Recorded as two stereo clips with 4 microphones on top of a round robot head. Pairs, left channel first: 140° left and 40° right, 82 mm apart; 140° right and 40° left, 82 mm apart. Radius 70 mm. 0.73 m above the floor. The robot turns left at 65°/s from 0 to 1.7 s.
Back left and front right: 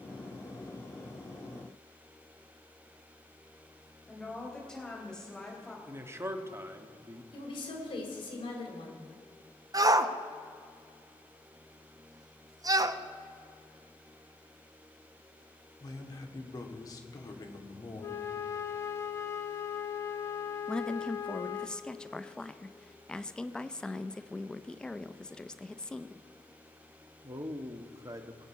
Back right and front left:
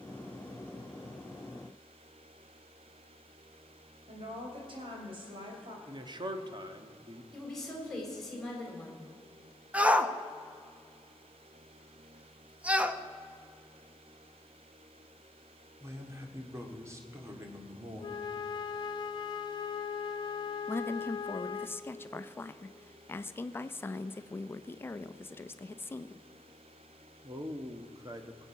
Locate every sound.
4.1 s a woman speaking: 60° left, 3.5 m
5.9 s a man speaking: 15° left, 1.3 m
7.3 s a woman speaking: 135° left, 4 m
9.7 s a shout: 30° right, 0.9 m
15.8 s a man speaking: 95° left, 2 m
18.0 s a flute: 165° right, 0.8 m
20.7 s a woman speaking: 150° right, 0.7 m
27.2 s a man speaking: straight ahead, 1.1 m